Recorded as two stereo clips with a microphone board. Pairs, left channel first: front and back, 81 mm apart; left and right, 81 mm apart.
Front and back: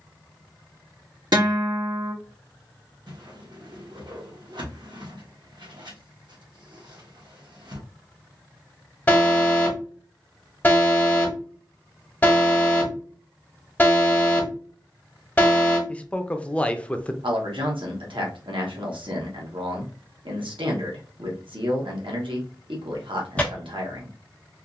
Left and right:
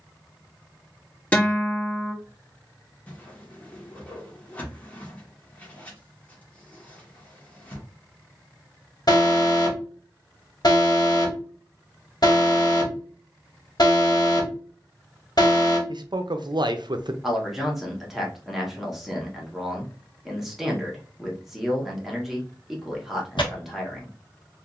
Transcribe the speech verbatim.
He spoke of life with the... Oliver Johnson attacked the national sin and wrong in The Standard, with zeal and energy equally hot and untiring.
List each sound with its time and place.
1.3 s a guitar: 160° left, 1.6 m
3.1 s a whoosh: 160° left, 1.2 m
9.1 s an alarm: 65° left, 1.5 m
15.9 s a man speaking: 75° right, 0.5 m
17.2 s a man speaking: 175° right, 1.2 m
23.4 s tearing paper: 75° left, 1.0 m